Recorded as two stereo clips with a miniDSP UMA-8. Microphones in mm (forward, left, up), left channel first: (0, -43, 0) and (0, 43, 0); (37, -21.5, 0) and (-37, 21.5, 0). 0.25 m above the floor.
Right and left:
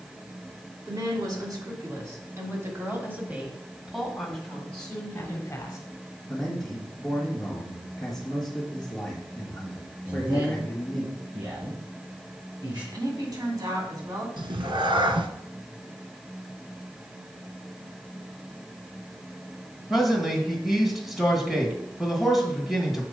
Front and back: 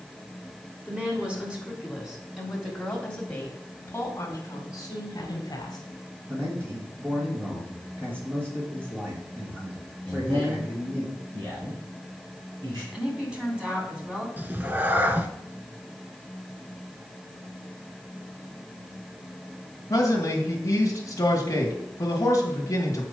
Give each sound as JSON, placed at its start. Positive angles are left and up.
{"t": 0.8, "sound": "a woman speaking", "azimuth_deg": 80, "distance_m": 2.5}
{"t": 6.3, "sound": "a man speaking", "azimuth_deg": -175, "distance_m": 1.8}
{"t": 10.1, "sound": "a man speaking", "azimuth_deg": 120, "distance_m": 2.5}
{"t": 12.9, "sound": "a woman speaking", "azimuth_deg": 75, "distance_m": 2.5}
{"t": 14.4, "sound": "a cat meowing", "azimuth_deg": 80, "distance_m": 0.7}
{"t": 19.9, "sound": "a man speaking", "azimuth_deg": 5, "distance_m": 1.6}